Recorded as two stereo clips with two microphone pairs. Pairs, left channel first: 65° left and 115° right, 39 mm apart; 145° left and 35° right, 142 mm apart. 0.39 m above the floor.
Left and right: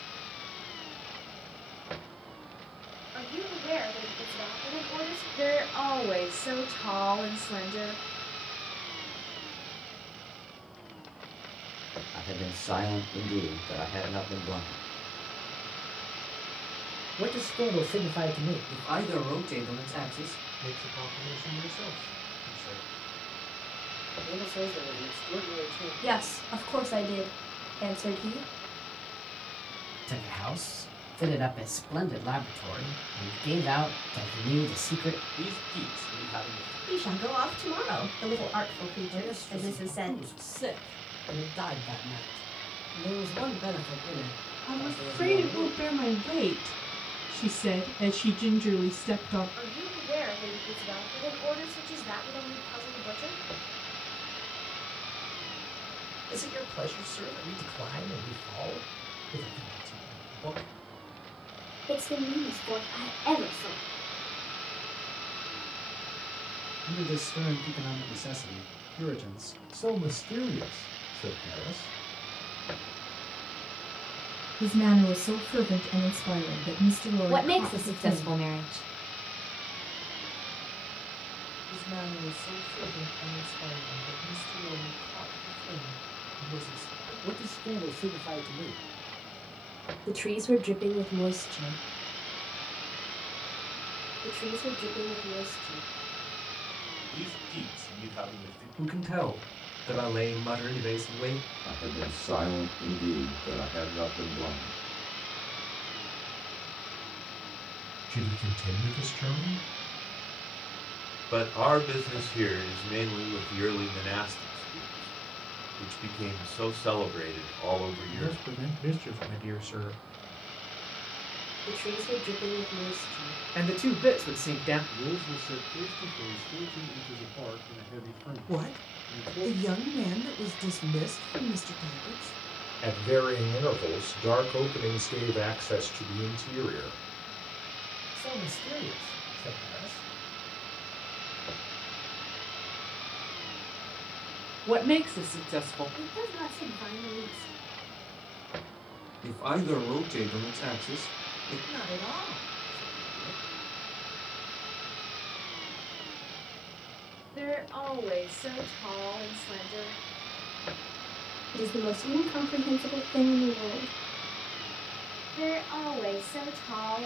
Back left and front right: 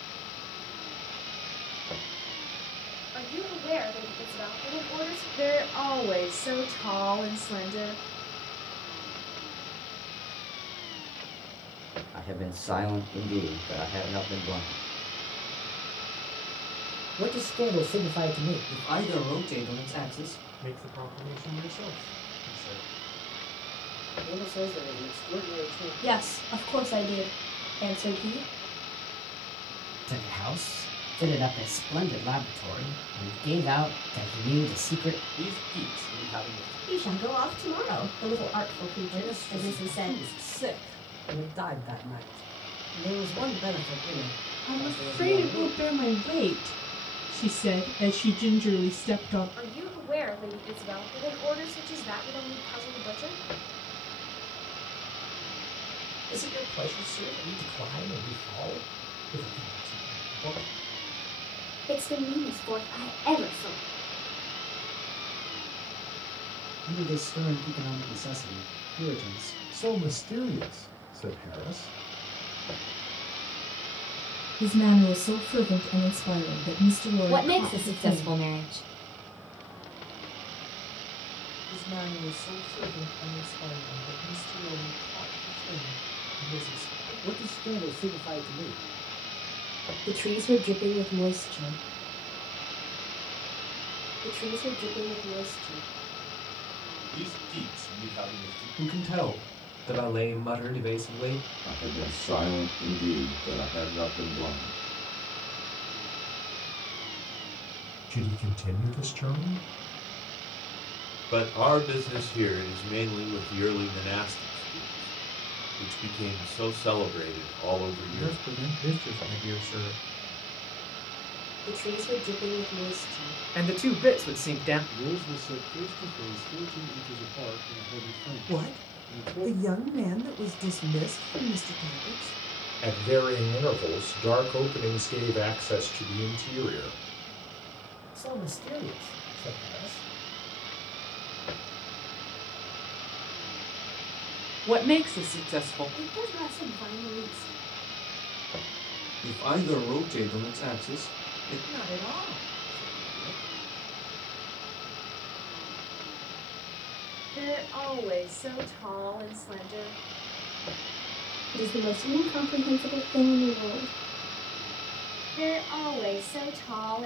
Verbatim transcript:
Are you aware that it's balcony boarders? They're always so tall and slender. I have been silent indeed, but I have not been blunt. What does scandal signify to me? If either rotate on its axis, makes a proclamation of yourself, he said. Luna says there was an extraordinary change. Yes, of course I did, answered he. To the house, fitted up a splendid laboratory, and gave out that he knew the secret. These geeks need having it. We shall go off tomorrow, the little artful creature, as Missus said. He was sick, and it died that night. And there was one benefit in it. I'm afraid it won't bear my weight, she said, as she gingerly stepped up. Are you aware, Lady Isabel, that an order such as that would only puzzle the butcher? Is it your pleasure, sir, that we decline and we fall? It's the meanest fourth I ever saw. Under this stern economic necessity, Puritans... So mysterious, said Harris. His manner was so fervent and inspiring that Mister Lorry... What makes a successful marriage? His manner was so fervent and inspiring that Mister Lorry caught the flame and was inspired. What does scandal signify to me? The trees were dripping with moisture. The trees were dripping with moisture. These geeks need having it. Who can tell that I lay muttered evasively? I have been silent indeed, but I have not been blind. Should we continue this journey? But our business here is mainly with the early monastic schools, which became so celebrated all over Europe. Let's prevent mischief, my dear sir. The trees were dripping with moisture. And the two bits would sink down. Rules were set face to face, fourteen inches apart in a heavy frame. What? The young man that was dismissed from Mister Tackett's? At varying intervals, dark openings gave access to the interior. So mysterious, said Harris. What makes this successful? It does not signify in the least. If either rotate on its axis, it... Not at all. They're always so tall and slender. It is the most incomprehensible thing in the world. They're always so tall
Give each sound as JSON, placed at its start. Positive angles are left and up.
{"t": 3.1, "sound": "a woman speaking", "azimuth_deg": -150, "distance_m": 1.1}
{"t": 5.4, "sound": "a woman speaking", "azimuth_deg": 105, "distance_m": 1.0}
{"t": 12.1, "sound": "a man speaking", "azimuth_deg": 35, "distance_m": 0.9}
{"t": 17.2, "sound": "a man speaking", "azimuth_deg": -65, "distance_m": 1.0}
{"t": 18.7, "sound": "a man speaking", "azimuth_deg": 175, "distance_m": 1.8}
{"t": 20.6, "sound": "a man speaking", "azimuth_deg": -10, "distance_m": 1.7}
{"t": 24.2, "sound": "a man speaking", "azimuth_deg": 155, "distance_m": 1.4}
{"t": 26.0, "sound": "a woman speaking", "azimuth_deg": 150, "distance_m": 1.4}
{"t": 30.1, "sound": "a man speaking", "azimuth_deg": -15, "distance_m": 1.7}
{"t": 35.4, "sound": "a man speaking", "azimuth_deg": 35, "distance_m": 1.0}
{"t": 36.9, "sound": "a woman speaking", "azimuth_deg": 150, "distance_m": 2.0}
{"t": 39.1, "sound": "a man speaking", "azimuth_deg": -5, "distance_m": 1.5}
{"t": 44.6, "sound": "a woman speaking", "azimuth_deg": 135, "distance_m": 2.5}
{"t": 49.6, "sound": "a woman speaking", "azimuth_deg": -135, "distance_m": 1.0}
{"t": 56.3, "sound": "a man speaking", "azimuth_deg": 145, "distance_m": 2.0}
{"t": 61.9, "sound": "a woman speaking", "azimuth_deg": 70, "distance_m": 1.1}
{"t": 66.9, "sound": "a man speaking", "azimuth_deg": -35, "distance_m": 1.1}
{"t": 69.7, "sound": "a man speaking", "azimuth_deg": -5, "distance_m": 1.5}
{"t": 74.6, "sound": "a woman speaking", "azimuth_deg": -170, "distance_m": 2.5}
{"t": 77.3, "sound": "a woman speaking", "azimuth_deg": -60, "distance_m": 0.9}
{"t": 81.7, "sound": "a woman speaking", "azimuth_deg": 180, "distance_m": 2.0}
{"t": 87.2, "sound": "a man speaking", "azimuth_deg": 150, "distance_m": 1.1}
{"t": 90.1, "sound": "a woman speaking", "azimuth_deg": -25, "distance_m": 1.2}
{"t": 94.2, "sound": "a woman speaking", "azimuth_deg": -110, "distance_m": 0.9}
{"t": 97.1, "sound": "a man speaking", "azimuth_deg": -60, "distance_m": 1.3}
{"t": 98.8, "sound": "a man speaking", "azimuth_deg": 175, "distance_m": 1.9}
{"t": 101.7, "sound": "a man speaking", "azimuth_deg": 165, "distance_m": 1.2}
{"t": 108.1, "sound": "a man speaking", "azimuth_deg": 135, "distance_m": 2.0}
{"t": 111.3, "sound": "a man speaking", "azimuth_deg": 125, "distance_m": 1.3}
{"t": 118.1, "sound": "a man speaking", "azimuth_deg": -70, "distance_m": 0.8}
{"t": 121.7, "sound": "a woman speaking", "azimuth_deg": 25, "distance_m": 1.0}
{"t": 123.5, "sound": "a man speaking", "azimuth_deg": 65, "distance_m": 0.8}
{"t": 124.9, "sound": "a man speaking", "azimuth_deg": -160, "distance_m": 1.6}
{"t": 128.5, "sound": "a woman speaking", "azimuth_deg": -5, "distance_m": 0.8}
{"t": 132.8, "sound": "a man speaking", "azimuth_deg": 80, "distance_m": 1.2}
{"t": 138.2, "sound": "a man speaking", "azimuth_deg": 115, "distance_m": 1.7}
{"t": 144.7, "sound": "a woman speaking", "azimuth_deg": -120, "distance_m": 0.9}
{"t": 146.0, "sound": "a woman speaking", "azimuth_deg": 25, "distance_m": 1.7}
{"t": 149.2, "sound": "a man speaking", "azimuth_deg": 145, "distance_m": 1.1}
{"t": 151.7, "sound": "a man speaking", "azimuth_deg": -10, "distance_m": 1.2}
{"t": 157.3, "sound": "a woman speaking", "azimuth_deg": -95, "distance_m": 1.0}
{"t": 161.5, "sound": "a woman speaking", "azimuth_deg": -30, "distance_m": 1.3}
{"t": 165.3, "sound": "a woman speaking", "azimuth_deg": 55, "distance_m": 1.6}